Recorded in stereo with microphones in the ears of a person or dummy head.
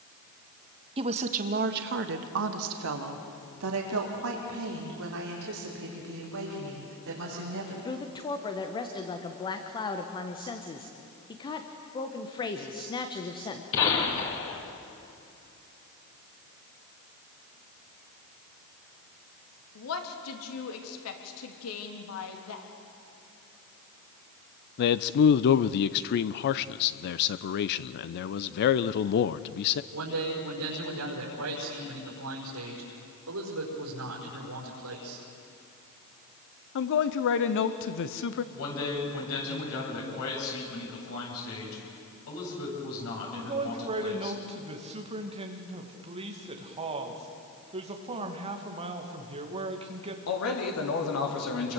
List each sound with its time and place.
1.0 s a woman speaking: 30° right (ahead or behind), 1.4 m; by 7.8 s 65° right (ahead or behind), 6 m
7.8 s a woman speaking: 25° left (ahead or behind), 1.4 m
13.7 s a gunshot: 65° left (ahead or behind), 4.5 m
19.8 s a woman speaking: 80° left, 3 m
24.8 s a man speaking: 50° left (ahead or behind), 0.7 m
29.9 s a man speaking: 85° right, 5.5 m
36.8 s a man speaking: 65° left (ahead or behind), 0.9 m
38.5 s a man speaking: 85° left, 8.5 m
43.3 s a man speaking: 30° right (ahead or behind), 2.5 m
50.3 s a man speaking: 85° left, 3.5 m